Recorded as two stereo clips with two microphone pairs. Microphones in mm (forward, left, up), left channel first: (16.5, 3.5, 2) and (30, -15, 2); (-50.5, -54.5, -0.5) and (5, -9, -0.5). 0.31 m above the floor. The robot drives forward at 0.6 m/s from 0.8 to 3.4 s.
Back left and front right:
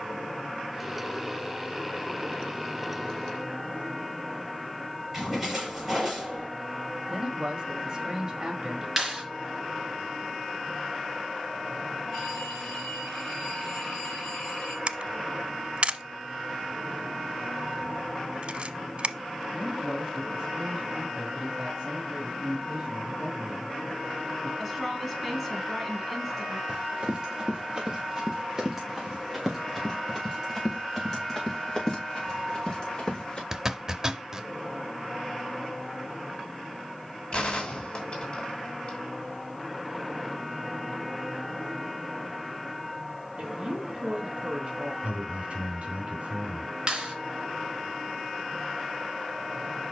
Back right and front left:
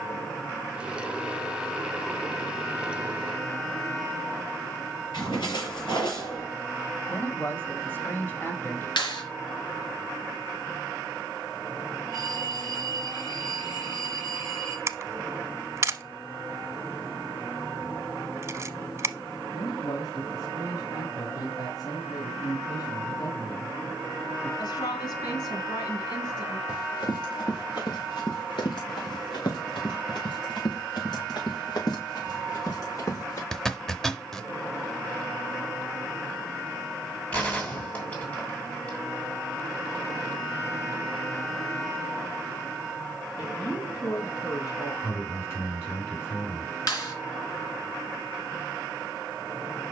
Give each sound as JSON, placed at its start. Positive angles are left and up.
{"t": 5.1, "sound": "a splash", "azimuth_deg": -140, "distance_m": 5.0}
{"t": 7.1, "sound": "a man speaking", "azimuth_deg": -95, "distance_m": 1.4}
{"t": 9.0, "sound": "a clap", "azimuth_deg": -140, "distance_m": 4.0}
{"t": 12.1, "sound": "a phone ringing", "azimuth_deg": -165, "distance_m": 3.0}
{"t": 14.9, "sound": "a camera shutter", "azimuth_deg": -15, "distance_m": 0.6}
{"t": 19.5, "sound": "a man speaking", "azimuth_deg": -140, "distance_m": 2.5}
{"t": 24.6, "sound": "a woman speaking", "azimuth_deg": -150, "distance_m": 2.5}
{"t": 26.7, "sound": "running footsteps", "azimuth_deg": -115, "distance_m": 3.5}
{"t": 33.5, "sound": "a zipper", "azimuth_deg": -75, "distance_m": 0.6}
{"t": 37.3, "sound": "a gunshot", "azimuth_deg": 155, "distance_m": 2.5}
{"t": 43.4, "sound": "a woman speaking", "azimuth_deg": -110, "distance_m": 2.5}
{"t": 45.0, "sound": "a man speaking", "azimuth_deg": -85, "distance_m": 3.0}
{"t": 46.9, "sound": "a clap", "azimuth_deg": -110, "distance_m": 3.0}